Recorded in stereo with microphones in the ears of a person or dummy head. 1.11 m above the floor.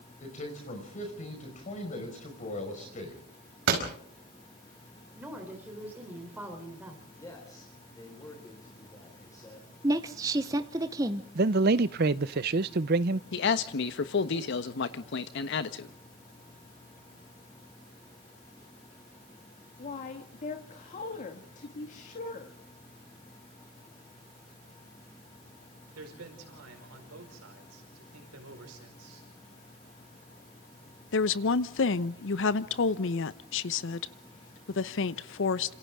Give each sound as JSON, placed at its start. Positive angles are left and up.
{"t": 0.2, "sound": "a man speaking", "side_deg": 40, "distance_m": 5.5}
{"t": 3.7, "sound": "a door slam", "side_deg": -55, "distance_m": 5.0}
{"t": 5.2, "sound": "a woman speaking", "side_deg": -10, "distance_m": 3.5}
{"t": 7.1, "sound": "a man speaking", "side_deg": 15, "distance_m": 4.5}
{"t": 9.8, "sound": "a woman speaking", "side_deg": -15, "distance_m": 0.9}
{"t": 11.3, "sound": "a man speaking", "side_deg": -45, "distance_m": 0.7}
{"t": 13.3, "sound": "a man speaking", "side_deg": 60, "distance_m": 1.2}
{"t": 19.8, "sound": "a woman speaking", "side_deg": 45, "distance_m": 2.0}
{"t": 25.9, "sound": "a man speaking", "side_deg": -75, "distance_m": 5.0}
{"t": 31.1, "sound": "a woman speaking", "side_deg": 70, "distance_m": 1.0}